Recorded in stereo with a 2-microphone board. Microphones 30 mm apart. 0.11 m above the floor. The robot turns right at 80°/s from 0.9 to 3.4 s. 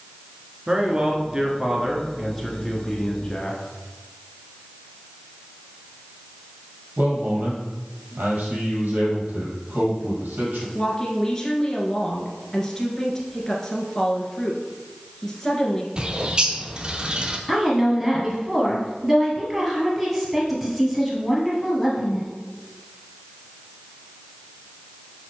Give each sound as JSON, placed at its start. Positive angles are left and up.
{"t": 0.7, "sound": "a man speaking", "side_deg": -25, "distance_m": 1.2}
{"t": 7.0, "sound": "a man speaking", "side_deg": -65, "distance_m": 2.5}
{"t": 10.8, "sound": "a woman speaking", "side_deg": 10, "distance_m": 1.3}
{"t": 16.0, "sound": "a bird", "side_deg": -30, "distance_m": 0.7}
{"t": 17.5, "sound": "a woman speaking", "side_deg": -10, "distance_m": 2.0}